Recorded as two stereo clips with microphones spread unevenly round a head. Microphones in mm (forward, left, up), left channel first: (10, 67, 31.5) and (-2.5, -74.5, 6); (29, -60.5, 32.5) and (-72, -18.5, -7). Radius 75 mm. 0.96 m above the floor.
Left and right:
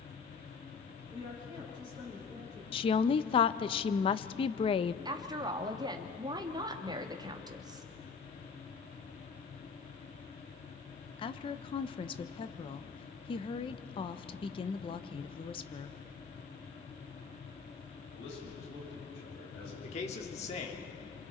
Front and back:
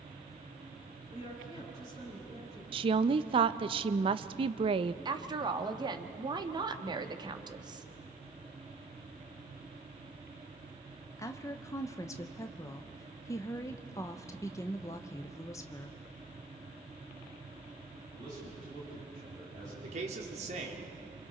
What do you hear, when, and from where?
1.1 s a woman speaking: 140° left, 8 m
2.7 s a woman speaking: 140° left, 0.6 m
5.0 s a woman speaking: 155° right, 1.4 m
11.2 s a woman speaking: 55° left, 0.8 m
18.1 s a man speaking: 90° left, 8.5 m
19.8 s a man speaking: 135° left, 2.5 m